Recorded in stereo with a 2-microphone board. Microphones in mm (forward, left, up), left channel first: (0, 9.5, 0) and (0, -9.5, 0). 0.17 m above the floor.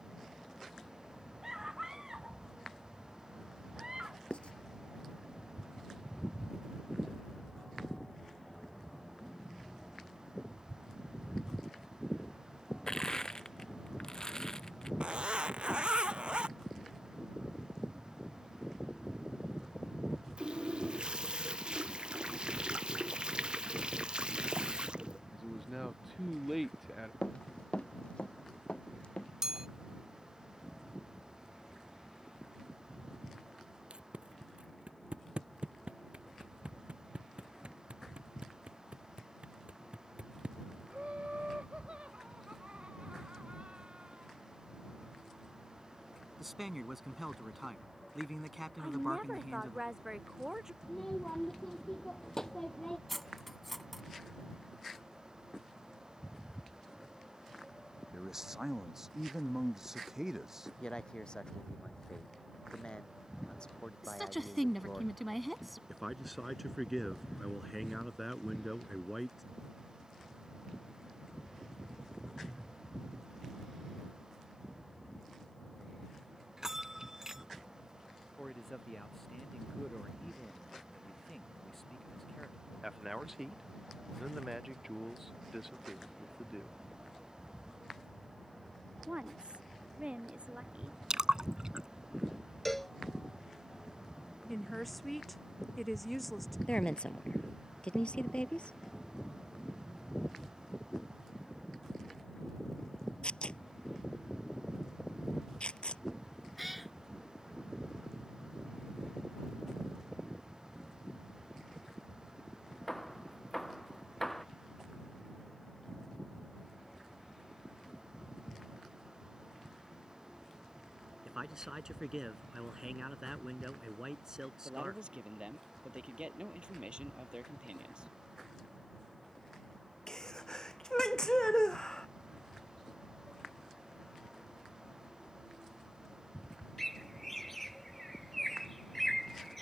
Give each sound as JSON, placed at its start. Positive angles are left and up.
{"t": 1.4, "sound": "a scream", "side_deg": -30}
{"t": 4.3, "sound": "writing", "side_deg": 75}
{"t": 12.9, "sound": "crushing", "side_deg": 40}
{"t": 15.0, "sound": "a zipper", "side_deg": -65}
{"t": 20.4, "sound": "a running tap", "side_deg": -55}
{"t": 25.3, "sound": "a man speaking", "side_deg": -10}
{"t": 27.2, "sound": "running footsteps", "side_deg": 65}
{"t": 29.4, "sound": "a chime", "side_deg": -30}
{"t": 33.9, "sound": "tape being pulled", "side_deg": -85}
{"t": 40.9, "sound": "laughter", "side_deg": -85}
{"t": 46.4, "sound": "a man speaking", "side_deg": -10}
{"t": 48.8, "sound": "a woman speaking", "side_deg": -25}
{"t": 50.8, "sound": "a child speaking", "side_deg": 30}
{"t": 53.1, "sound": "cutlery clinking", "side_deg": 5}
{"t": 58.1, "sound": "a man speaking", "side_deg": -20}
{"t": 60.8, "sound": "a man speaking", "side_deg": 55}
{"t": 64.0, "sound": "a woman speaking", "side_deg": -5}
{"t": 65.9, "sound": "a man speaking", "side_deg": -5}
{"t": 76.6, "sound": "a bell", "side_deg": -30}
{"t": 78.4, "sound": "a man speaking", "side_deg": 15}
{"t": 82.8, "sound": "a man speaking", "side_deg": -15}
{"t": 89.1, "sound": "a woman speaking", "side_deg": -85}
{"t": 91.1, "sound": "a splash", "side_deg": -40}
{"t": 92.7, "sound": "a cowbell", "side_deg": 15}
{"t": 94.5, "sound": "a woman speaking", "side_deg": 10}
{"t": 96.7, "sound": "a woman speaking", "side_deg": 70}
{"t": 103.2, "sound": "tearing paper", "side_deg": 70}
{"t": 106.6, "sound": "a cat meowing", "side_deg": -5}
{"t": 112.9, "sound": "hammering", "side_deg": 15}
{"t": 121.2, "sound": "a man speaking", "side_deg": -35}
{"t": 124.7, "sound": "a man speaking", "side_deg": -65}
{"t": 130.1, "sound": "a sneeze", "side_deg": 40}
{"t": 136.8, "sound": "a bird", "side_deg": 10}